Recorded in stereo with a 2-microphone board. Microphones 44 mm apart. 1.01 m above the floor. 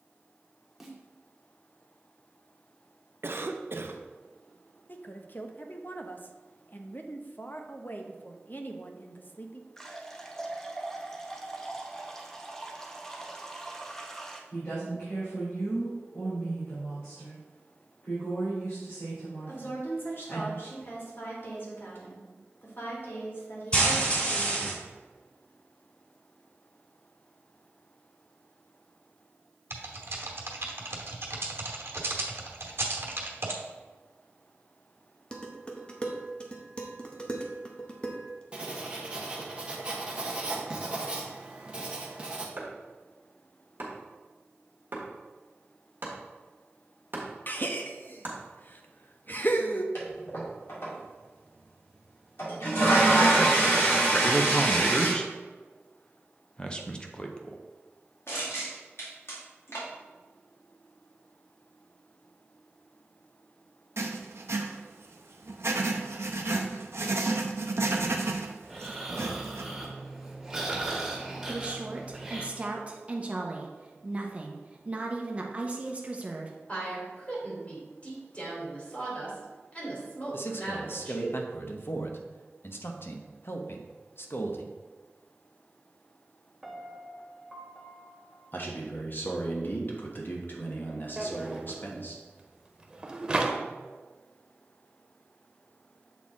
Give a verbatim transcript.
They could have killed every one of us and ridden far away before anyone in the sleepy... He doesn't care for you or me, the monster. Grigori used to say to Martha. Absorbed in such thought, she passed five days without him. The five days that he passed. Asked Mister Claypool. He was short and stout and jolly. Nothing, not even the iciest reserve. Fire couldn't be deep down in the sawdust and the smoke. The six guards scurried backward and forward, instructing, helping, scolding. I should be very sorry indeed to put the Duke to any unnecessary expense.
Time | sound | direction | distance
0.8 | a snare drum | 5° right (ahead or behind) | 1.2 m
3.2 | a cough | 55° right (ahead or behind) | 0.6 m
4.9 | a woman speaking | 45° left (ahead or behind) | 0.6 m
9.8 | a running tap | 10° left (ahead or behind) | 0.7 m
14.5 | a woman speaking | 70° left (ahead or behind) | 2.5 m
19.5 | a woman speaking | 55° left (ahead or behind) | 2 m
23.7 | frying | 25° left (ahead or behind) | 3 m
29.7 | typing on a keyboard | 60° right (ahead or behind) | 1.0 m
35.3 | dishes clattering | 20° left (ahead or behind) | 0.8 m
38.5 | writing | 25° right (ahead or behind) | 1.2 m
42.6 | chopping | 45° right (ahead or behind) | 1.6 m
47.5 | a gasp | 45° left (ahead or behind) | 0.5 m
50.0 | a toilet flushing | 55° left (ahead or behind) | 2 m
54.1 | a man speaking | 20° left (ahead or behind) | 0.7 m
58.3 | crushing | 70° left (ahead or behind) | 2.5 m
64.0 | writing | 70° right (ahead or behind) | 0.7 m
68.6 | snoring | 5° right (ahead or behind) | 1.6 m
71.5 | a woman speaking | 30° right (ahead or behind) | 0.9 m
76.7 | a woman speaking | 30° left (ahead or behind) | 2.5 m
80.3 | a man speaking | 55° left (ahead or behind) | 0.8 m
86.6 | a piano | 5° right (ahead or behind) | 0.8 m
88.5 | a man speaking | 50° left (ahead or behind) | 1.2 m
91.2 | a drawer | 20° right (ahead or behind) | 0.7 m